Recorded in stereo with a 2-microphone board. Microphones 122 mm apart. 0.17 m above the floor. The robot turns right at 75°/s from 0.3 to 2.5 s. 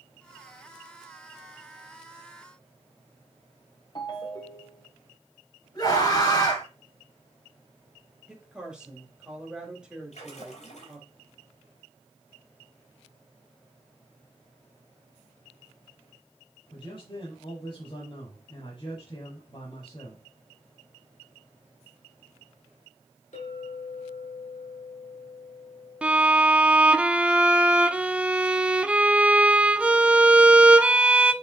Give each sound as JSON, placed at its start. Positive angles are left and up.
{"t": 4.0, "sound": "a ringtone", "side_deg": 35, "distance_m": 2.0}
{"t": 5.8, "sound": "a scream", "side_deg": 35, "distance_m": 7.5}
{"t": 8.3, "sound": "a woman speaking", "side_deg": -10, "distance_m": 4.0}
{"t": 10.1, "sound": "a splash", "side_deg": 70, "distance_m": 5.0}
{"t": 16.7, "sound": "a man speaking", "side_deg": 40, "distance_m": 5.5}
{"t": 23.3, "sound": "a clink", "side_deg": 80, "distance_m": 5.0}
{"t": 26.0, "sound": "a violin", "side_deg": -10, "distance_m": 0.6}